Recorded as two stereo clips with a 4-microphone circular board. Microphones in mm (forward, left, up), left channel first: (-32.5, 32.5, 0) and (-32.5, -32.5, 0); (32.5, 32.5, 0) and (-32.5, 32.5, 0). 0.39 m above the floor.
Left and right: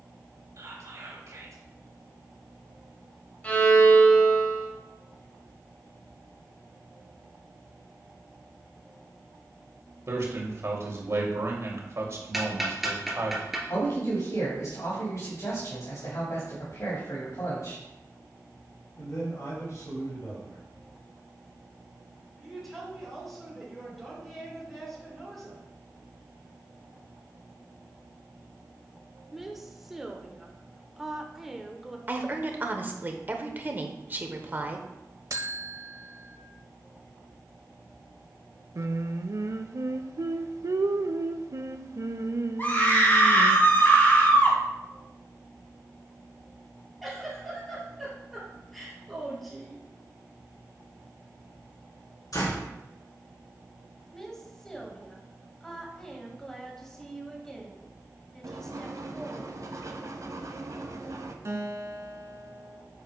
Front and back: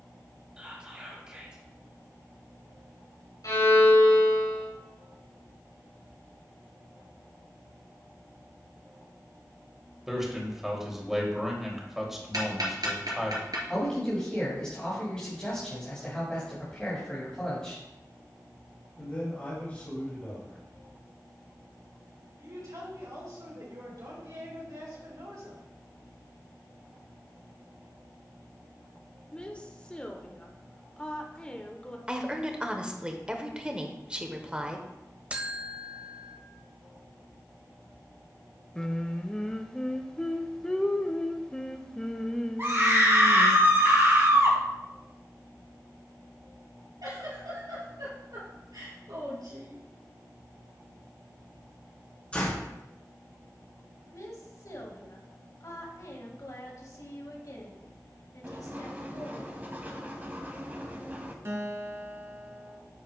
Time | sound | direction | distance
0.6 | whispering | 105° right | 2.5 m
3.4 | a violin | 20° left | 4.5 m
10.1 | a man speaking | 95° right | 2 m
12.3 | ticking | 175° right | 2 m
13.7 | a man speaking | 75° left | 3 m
19.0 | a man speaking | 60° left | 3.5 m
22.4 | a woman speaking | straight behind | 4.5 m
29.3 | a woman speaking | 15° right | 0.9 m
32.1 | a woman speaking | 115° right | 1.0 m
35.3 | a buzzer | 115° right | 0.8 m
38.8 | singing | 75° right | 0.5 m
42.6 | a scream | 140° left | 3 m
47.0 | a giggle | straight behind | 4 m
52.3 | a door slam | 75° left | 3 m
54.1 | a woman speaking | 10° left | 1.9 m
58.4 | writing | 120° right | 0.9 m
61.5 | a guitar | 130° right | 1.5 m